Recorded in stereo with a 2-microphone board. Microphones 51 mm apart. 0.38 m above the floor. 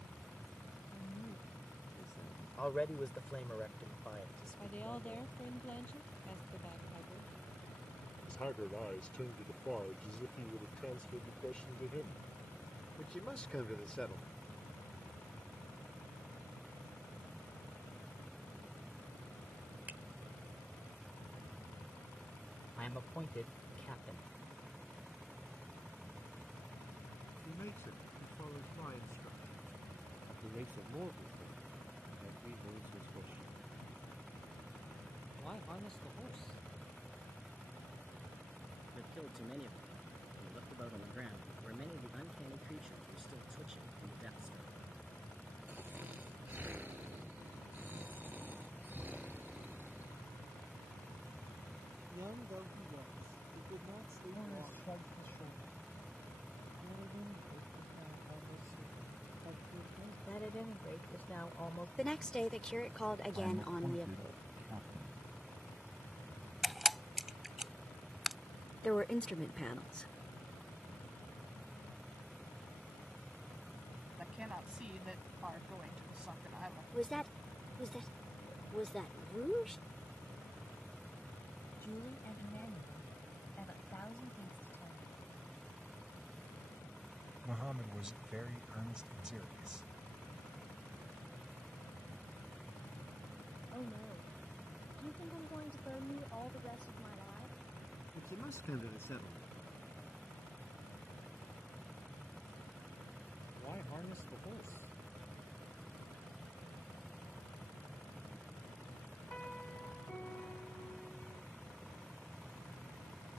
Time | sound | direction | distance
0.9 | a woman speaking | 65° left (ahead or behind) | ?
2.6 | a man speaking | 20° left (ahead or behind) | ?
4.6 | a woman speaking | 30° left (ahead or behind) | ?
8.3 | a man speaking | 25° left (ahead or behind) | ?
13.0 | a man speaking | 25° left (ahead or behind) | ?
19.9 | a finger snap | 35° right (ahead or behind) | ?
22.8 | a man speaking | 30° left (ahead or behind) | ?
27.4 | a man speaking | 55° left (ahead or behind) | ?
30.3 | a man speaking | 35° right (ahead or behind) | ?
35.4 | a man speaking | 15° left (ahead or behind) | ?
38.9 | a man speaking | 15° right (ahead or behind) | ?
45.7 | snoring | 40° right (ahead or behind) | ?
52.1 | a man speaking | 60° right (ahead or behind) | ?
54.3 | a man speaking | 45° left (ahead or behind) | ?
56.8 | a woman speaking | 85° right | ?
60.3 | a woman speaking | 30° left (ahead or behind) | ?
62.0 | a woman speaking | 15° left (ahead or behind) | ?
63.4 | a man speaking | 25° right (ahead or behind) | ?
66.6 | a camera shutter | 5° right (ahead or behind) | ?
68.8 | a woman speaking | 20° left (ahead or behind) | ?
74.1 | a woman speaking | 15° right (ahead or behind) | ?
76.9 | a woman speaking | 15° left (ahead or behind) | ?
81.8 | a woman speaking | 45° left (ahead or behind) | ?
87.4 | a man speaking | 15° right (ahead or behind) | ?
93.7 | a woman speaking | 30° left (ahead or behind) | ?
98.2 | a man speaking | 50° left (ahead or behind) | ?
103.6 | a man speaking | 55° left (ahead or behind) | ?
109.3 | a piano | 25° left (ahead or behind) | ?